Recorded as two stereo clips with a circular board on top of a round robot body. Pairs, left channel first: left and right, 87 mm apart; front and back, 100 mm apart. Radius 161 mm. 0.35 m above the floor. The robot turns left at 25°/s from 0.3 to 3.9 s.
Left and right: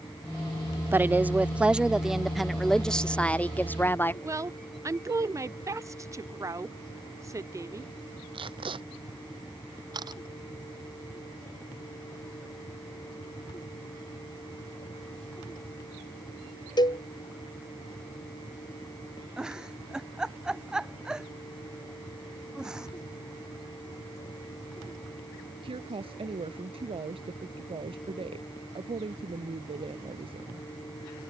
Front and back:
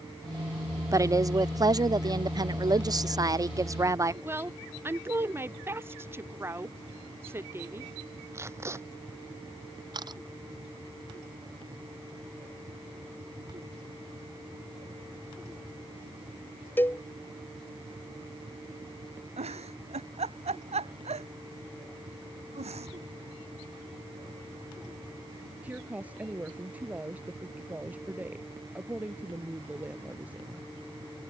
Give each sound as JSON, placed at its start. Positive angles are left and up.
{"t": 0.9, "sound": "a woman speaking", "azimuth_deg": -145}
{"t": 4.2, "sound": "a woman speaking", "azimuth_deg": -125}
{"t": 8.3, "sound": "tape being pulled", "azimuth_deg": -115}
{"t": 9.9, "sound": "a camera shutter", "azimuth_deg": -130}
{"t": 16.8, "sound": "a cowbell", "azimuth_deg": 70}
{"t": 19.4, "sound": "a giggle", "azimuth_deg": -175}
{"t": 25.6, "sound": "a woman speaking", "azimuth_deg": -105}